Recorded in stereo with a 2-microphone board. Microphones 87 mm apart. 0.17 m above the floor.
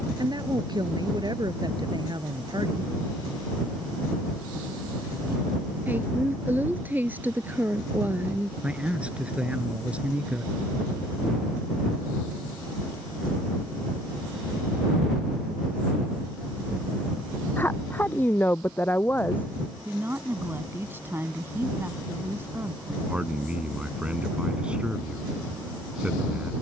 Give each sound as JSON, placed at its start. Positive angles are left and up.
{"t": 0.2, "sound": "a woman speaking", "side_deg": -60}
{"t": 5.9, "sound": "a woman speaking", "side_deg": -20}
{"t": 8.6, "sound": "a man speaking", "side_deg": -15}
{"t": 17.6, "sound": "a woman speaking", "side_deg": 20}
{"t": 19.9, "sound": "a woman speaking", "side_deg": -25}
{"t": 23.1, "sound": "a man speaking", "side_deg": -15}